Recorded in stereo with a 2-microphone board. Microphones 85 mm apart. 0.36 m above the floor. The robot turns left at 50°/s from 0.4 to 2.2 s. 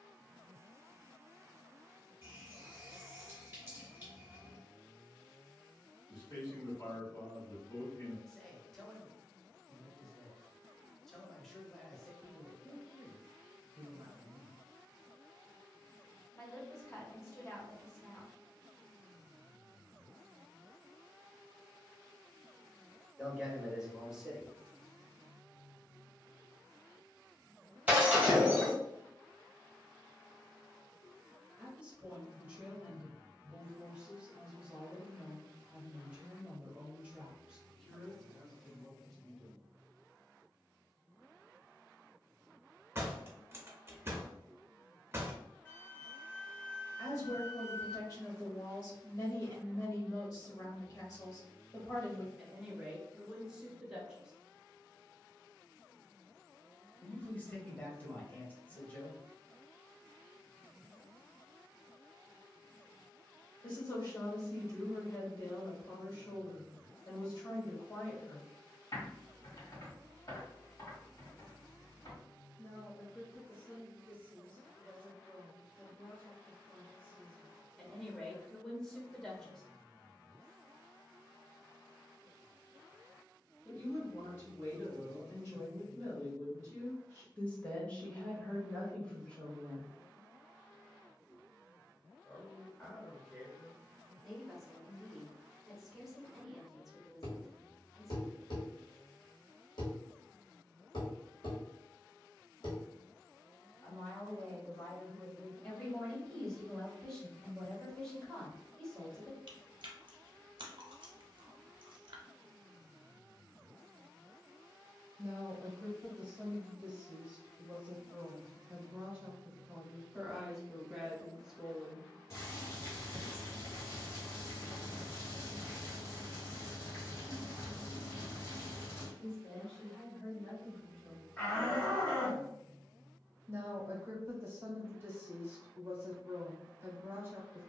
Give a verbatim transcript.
Just facing the fire cloud with both hands. Say, tell him. Tell him I'm sure glad I saved you with four years doing my own. My lip was cut and stood out like a snout. Don't get him at his home city. At this point, the trail ended. Both horses, as was already known, having returned on their own tracks. Curious hasn't been looking to be done. As were for the protection of the walls, many and many moats surround the castles, the part in which, at any rate, it wouldn't suit the Duchess. Will you please take me back to my aunt, said Joe. Missus O'Shaughnessy drew her head down upon her shoulder and was trying to quiet her. Now, a good percent of distance doesn't go, but not after five seasons. At any rate, it wouldn't suit the Duchess. But you would want to wait a little and join with Millie, wouldn't you? Since then, she had heard nothing from Chauvelin. Oh, I don't care. Lady Russell, indeed, had scarcely any influence with Elizabeth. A mile away, the rider who had ridden every morning, he used to go out fishing, and whatever fish he caught, he sold to the... Now, a group of the son of the deceased was an earl, had brought up the party. Her eyes were red and swollen. Since then, she had heard nothing from Chauvelin. Now, a group of the son of the deceased was at Rome, had brought up the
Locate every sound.
2.2 s a running tap: 30° right (ahead or behind), 1.4 m
6.1 s a man speaking: 40° left (ahead or behind), 1.3 m
8.3 s a man speaking: 5° left (ahead or behind), 0.9 m
12.2 s a man speaking: 20° right (ahead or behind), 0.9 m
16.4 s a woman speaking: 35° left (ahead or behind), 1.1 m
23.2 s a man speaking: 10° right (ahead or behind), 1.0 m
27.9 s breaking glass: 15° right (ahead or behind), 1.4 m
31.6 s a woman speaking: 15° right (ahead or behind), 1.3 m
37.7 s a man speaking: 5° left (ahead or behind), 1.0 m
43.0 s a door slam: 30° right (ahead or behind), 0.5 m
45.6 s a flute: 25° left (ahead or behind), 0.6 m
47.0 s a woman speaking: 45° left (ahead or behind), 1.2 m
52.4 s a woman speaking: 10° right (ahead or behind), 1.1 m
57.0 s a man speaking: 20° left (ahead or behind), 1.0 m
63.6 s a woman speaking: 55° left (ahead or behind), 1.4 m
68.9 s typing on a keyboard: 45° left (ahead or behind), 1.7 m
72.6 s a woman speaking: 30° left (ahead or behind), 1.6 m
77.8 s a woman speaking: 5° left (ahead or behind), 0.8 m
83.7 s a woman speaking: 30° left (ahead or behind), 1.4 m
87.4 s a woman speaking: 15° left (ahead or behind), 1.1 m
92.2 s a man speaking: 5° left (ahead or behind), 0.9 m
94.2 s a woman speaking: centre (ahead or behind), 1.1 m
97.2 s a thud: 65° left (ahead or behind), 1.4 m
103.8 s a woman speaking: 20° left (ahead or behind), 1.6 m
105.6 s a woman speaking: 10° left (ahead or behind), 1.5 m
109.5 s chewing: 70° right (ahead or behind), 0.6 m
115.2 s a woman speaking: 20° right (ahead or behind), 1.1 m
120.1 s a woman speaking: 5° right (ahead or behind), 1.0 m
122.3 s boiling: 35° left (ahead or behind), 1.6 m
129.2 s a woman speaking: 10° left (ahead or behind), 1.3 m
131.4 s a shout: 20° left (ahead or behind), 1.0 m
133.5 s a woman speaking: 30° right (ahead or behind), 1.0 m